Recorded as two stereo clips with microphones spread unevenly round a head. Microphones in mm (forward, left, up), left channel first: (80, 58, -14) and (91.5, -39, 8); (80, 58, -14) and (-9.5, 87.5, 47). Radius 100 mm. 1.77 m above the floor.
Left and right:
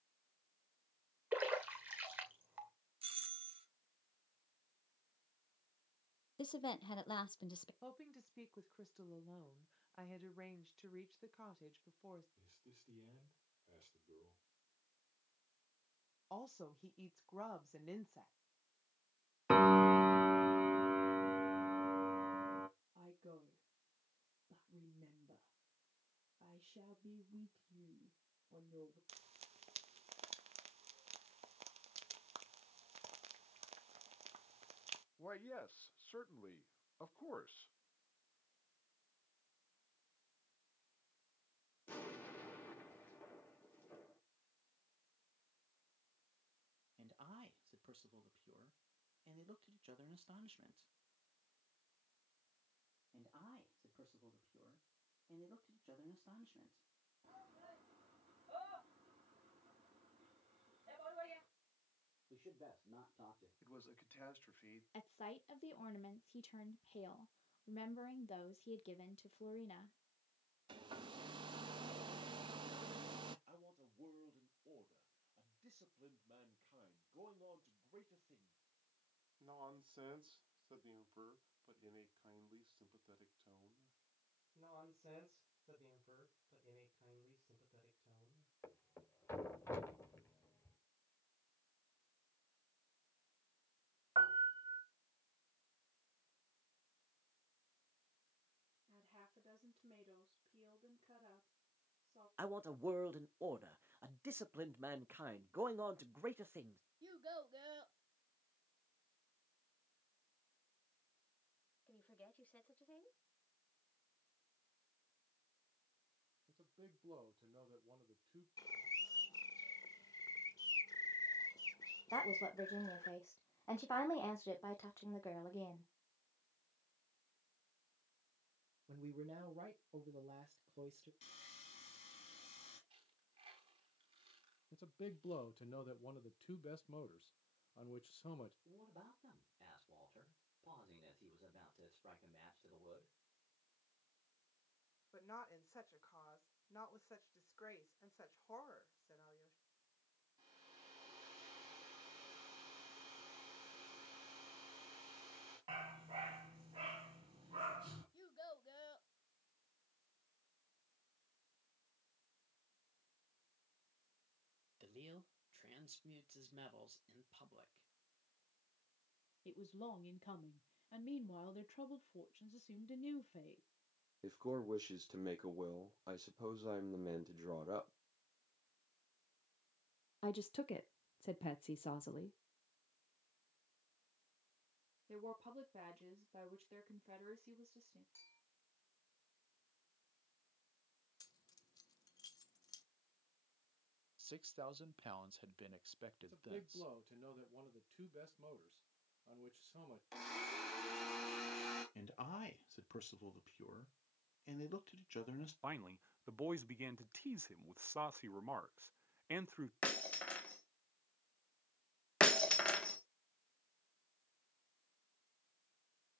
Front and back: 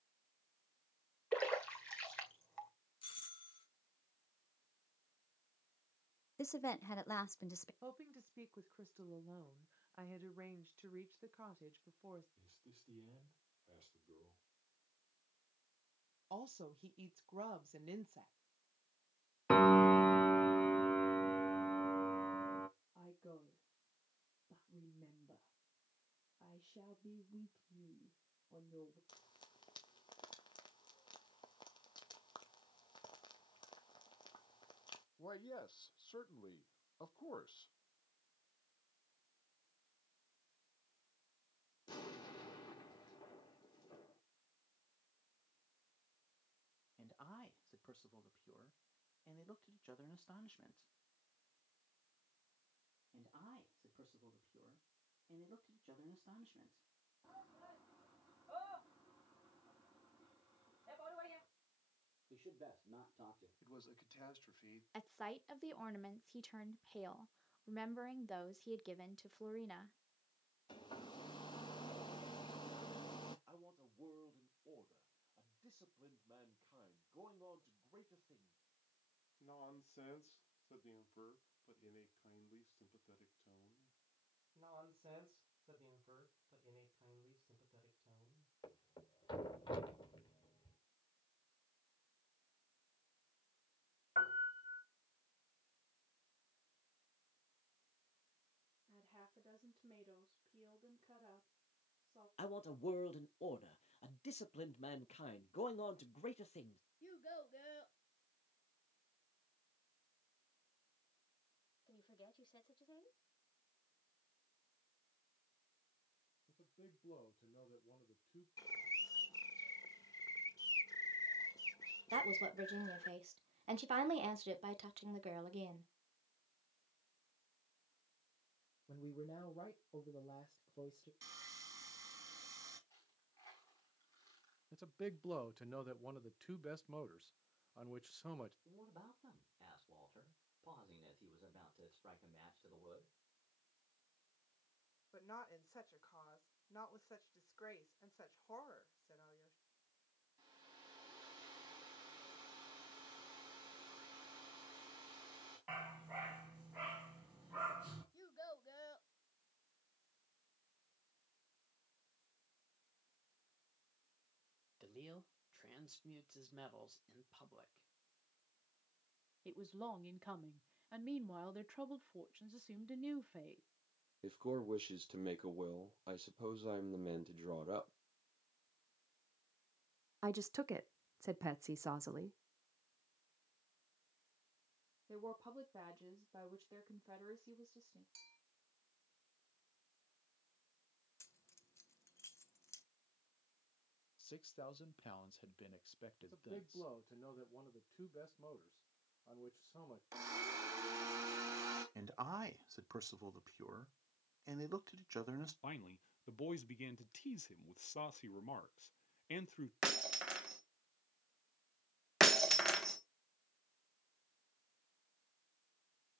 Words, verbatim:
This event had at last been dispensed. Hoping to speak with Crystal alone, I had arranged to reach the cottage before. Is this the end? asked the girl. Also, he eats grubs and insects. I go, but remember, I shall be with you on your way. Why, yes, certainly, of course. And I, said Percival the Pure, and they looked at each other in astonishment. And I, said Percival the Pure, and they looked at each other in astonishment. We should best not talk to him. It was a catastrophe. At sight of the ornaments, he turned pale, remembering those he had given to Florina. I want a world in order, a disciplined mankind going on to greater things. Nonsense, said the Emperor, but in a kindly, sympathetic tone. Nonsense, said the Emperor, but in a kindly, sympathetic tone. Add half a dozen tomatoes, peeled and cut up. Salt. I want a world in order, a disciplined mankind going on to greater things. You go, girl. Can you forget you said such a thing? It's a big blow to know that one of the two... That was what Virginia faced, and she finally answered it by touching the girl again. When we were now right over the last cloister... It's a big blow to know that one of the two best motors, on which so much... What about them? Asked Walter, pausing as he was about to strike a match to the wood. But not in such a cause, not with such disgrace and such horror, said Alyosha. You go, girl. Delisle transmutes his metals in public. It was long in coming, and meanwhile their troubled fortunes assumed a new phase. If Gore wishes to make a will, I suppose I am the man to draw it up. I just took it, said Patsy saucily. They wore public badges by which their confederacy was distinct. Six thousand pounds had been expected. It's a big blow to know that one of the two best motors, on which so much... And I, said Percival the Pure, and they looked at each other in a... Finally, the boys began to tease him with saucy remarks, and through...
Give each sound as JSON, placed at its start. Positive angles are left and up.
{"t": 1.3, "sound": "a splash", "azimuth_deg": -140, "distance_m": 1.8}
{"t": 3.0, "sound": "a doorbell", "azimuth_deg": -55, "distance_m": 1.7}
{"t": 6.4, "sound": "a woman speaking", "azimuth_deg": 55, "distance_m": 1.4}
{"t": 7.8, "sound": "a woman speaking", "azimuth_deg": -165, "distance_m": 1.1}
{"t": 12.4, "sound": "a man speaking", "azimuth_deg": -140, "distance_m": 6.0}
{"t": 16.3, "sound": "a woman speaking", "azimuth_deg": -170, "distance_m": 1.4}
{"t": 19.5, "sound": "a piano", "azimuth_deg": -145, "distance_m": 0.6}
{"t": 22.9, "sound": "a woman speaking", "azimuth_deg": -115, "distance_m": 2.0}
{"t": 29.1, "sound": "frying", "azimuth_deg": -90, "distance_m": 0.6}
{"t": 35.2, "sound": "a man speaking", "azimuth_deg": 20, "distance_m": 1.3}
{"t": 41.9, "sound": "an explosion", "azimuth_deg": 25, "distance_m": 4.5}
{"t": 47.0, "sound": "a man speaking", "azimuth_deg": -115, "distance_m": 1.6}
{"t": 53.1, "sound": "a man speaking", "azimuth_deg": -160, "distance_m": 4.0}
{"t": 57.2, "sound": "a shout", "azimuth_deg": -120, "distance_m": 3.5}
{"t": 62.3, "sound": "a man speaking", "azimuth_deg": -150, "distance_m": 5.5}
{"t": 63.6, "sound": "a man speaking", "azimuth_deg": 25, "distance_m": 3.5}
{"t": 64.9, "sound": "a woman speaking", "azimuth_deg": 90, "distance_m": 1.4}
{"t": 70.7, "sound": "a hair dryer", "azimuth_deg": -100, "distance_m": 0.6}
{"t": 73.5, "sound": "a man speaking", "azimuth_deg": -125, "distance_m": 3.5}
{"t": 79.4, "sound": "a man speaking", "azimuth_deg": -50, "distance_m": 2.5}
{"t": 84.5, "sound": "a man speaking", "azimuth_deg": -140, "distance_m": 8.0}
{"t": 88.6, "sound": "a thud", "azimuth_deg": 30, "distance_m": 4.0}
{"t": 94.2, "sound": "a piano", "azimuth_deg": -70, "distance_m": 3.0}
{"t": 98.9, "sound": "a woman speaking", "azimuth_deg": -135, "distance_m": 4.0}
{"t": 102.4, "sound": "a man speaking", "azimuth_deg": -15, "distance_m": 1.1}
{"t": 107.0, "sound": "a child speaking", "azimuth_deg": -75, "distance_m": 0.9}
{"t": 111.9, "sound": "a woman speaking", "azimuth_deg": 20, "distance_m": 4.0}
{"t": 116.5, "sound": "a man speaking", "azimuth_deg": -45, "distance_m": 1.6}
{"t": 118.6, "sound": "a bird", "azimuth_deg": 70, "distance_m": 1.5}
{"t": 122.1, "sound": "a woman speaking", "azimuth_deg": 175, "distance_m": 2.0}
{"t": 128.9, "sound": "a man speaking", "azimuth_deg": -85, "distance_m": 1.9}
{"t": 131.2, "sound": "sawing", "azimuth_deg": 145, "distance_m": 1.9}
{"t": 132.9, "sound": "a dropped coin", "azimuth_deg": -110, "distance_m": 3.5}
{"t": 134.7, "sound": "a man speaking", "azimuth_deg": 120, "distance_m": 0.8}
{"t": 138.7, "sound": "a man speaking", "azimuth_deg": -140, "distance_m": 5.5}
{"t": 145.1, "sound": "a woman speaking", "azimuth_deg": 35, "distance_m": 3.0}
{"t": 150.4, "sound": "a hair dryer", "azimuth_deg": -145, "distance_m": 4.5}
{"t": 155.7, "sound": "a dog barking", "azimuth_deg": -130, "distance_m": 4.0}
{"t": 158.1, "sound": "a child speaking", "azimuth_deg": 60, "distance_m": 1.2}
{"t": 164.8, "sound": "a man speaking", "azimuth_deg": -120, "distance_m": 1.8}
{"t": 169.4, "sound": "a woman speaking", "azimuth_deg": 100, "distance_m": 1.1}
{"t": 174.2, "sound": "a man speaking", "azimuth_deg": -150, "distance_m": 1.0}
{"t": 180.2, "sound": "a woman speaking", "azimuth_deg": 150, "distance_m": 0.7}
{"t": 185.1, "sound": "a woman speaking", "azimuth_deg": -130, "distance_m": 3.0}
{"t": 188.2, "sound": "a bell", "azimuth_deg": 175, "distance_m": 2.0}
{"t": 191.2, "sound": "keys jangling", "azimuth_deg": 90, "distance_m": 0.9}
{"t": 194.2, "sound": "a man speaking", "azimuth_deg": -50, "distance_m": 0.8}
{"t": 196.2, "sound": "a man speaking", "azimuth_deg": -95, "distance_m": 2.5}
{"t": 200.1, "sound": "a blender", "azimuth_deg": -165, "distance_m": 2.5}
{"t": 201.9, "sound": "a man speaking", "azimuth_deg": 120, "distance_m": 1.2}
{"t": 205.6, "sound": "a man speaking", "azimuth_deg": -20, "distance_m": 0.9}
{"t": 209.8, "sound": "breaking glass", "azimuth_deg": -175, "distance_m": 1.3}
{"t": 212.2, "sound": "breaking glass", "azimuth_deg": -170, "distance_m": 1.0}